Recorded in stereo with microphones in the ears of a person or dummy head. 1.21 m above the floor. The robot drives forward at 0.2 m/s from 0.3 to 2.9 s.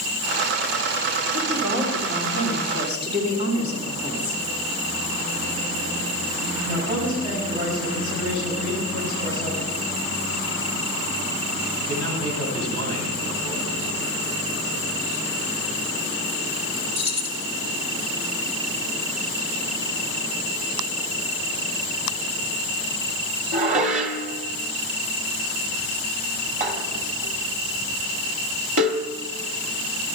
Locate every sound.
1.3 s a woman speaking: 35° right (ahead or behind), 3.5 m
6.7 s a man speaking: 45° right (ahead or behind), 7.5 m
11.9 s a man speaking: 70° right (ahead or behind), 9.5 m
16.9 s keys jangling: 30° right (ahead or behind), 1.4 m
23.5 s dishes clattering: 45° right (ahead or behind), 2.0 m